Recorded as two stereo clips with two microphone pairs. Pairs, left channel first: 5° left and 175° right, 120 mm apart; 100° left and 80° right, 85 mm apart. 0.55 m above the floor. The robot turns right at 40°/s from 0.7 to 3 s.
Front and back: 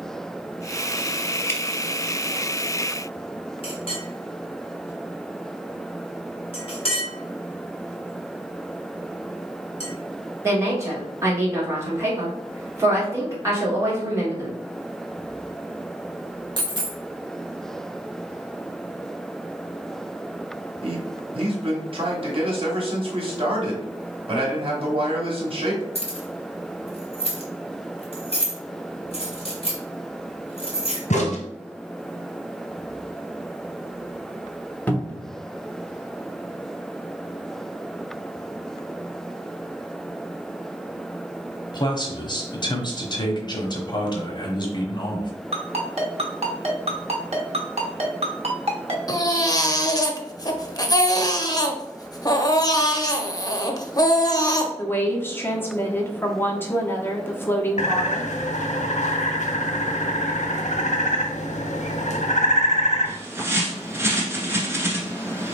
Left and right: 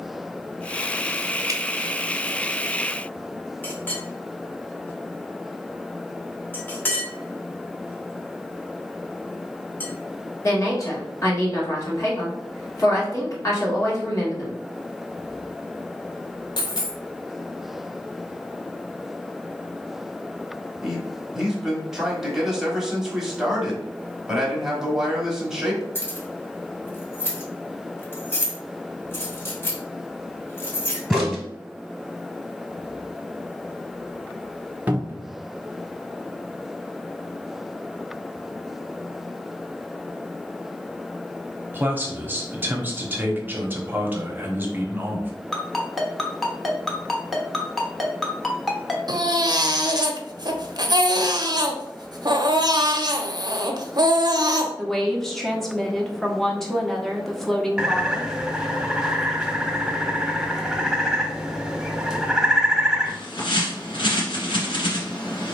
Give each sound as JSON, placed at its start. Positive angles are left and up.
{"t": 1.5, "sound": "dripping", "azimuth_deg": -50, "distance_m": 0.5}
{"t": 3.6, "sound": "a clink", "azimuth_deg": 40, "distance_m": 1.3}
{"t": 10.4, "sound": "a woman speaking", "azimuth_deg": 130, "distance_m": 1.7}
{"t": 16.6, "sound": "a dropped coin", "azimuth_deg": 135, "distance_m": 1.3}
{"t": 20.8, "sound": "a man speaking", "azimuth_deg": -165, "distance_m": 1.3}
{"t": 25.9, "sound": "keys jangling", "azimuth_deg": 40, "distance_m": 1.4}
{"t": 31.1, "sound": "a crack", "azimuth_deg": 15, "distance_m": 1.6}
{"t": 34.9, "sound": "a cupboard door", "azimuth_deg": -35, "distance_m": 0.8}
{"t": 41.7, "sound": "a man speaking", "azimuth_deg": -20, "distance_m": 1.0}
{"t": 45.5, "sound": "a ringtone", "azimuth_deg": -175, "distance_m": 1.0}
{"t": 49.1, "sound": "a baby crying", "azimuth_deg": -45, "distance_m": 0.6}
{"t": 54.8, "sound": "a woman speaking", "azimuth_deg": 35, "distance_m": 0.8}
{"t": 57.8, "sound": "a bird", "azimuth_deg": 5, "distance_m": 0.6}
{"t": 63.0, "sound": "a bird", "azimuth_deg": 120, "distance_m": 1.3}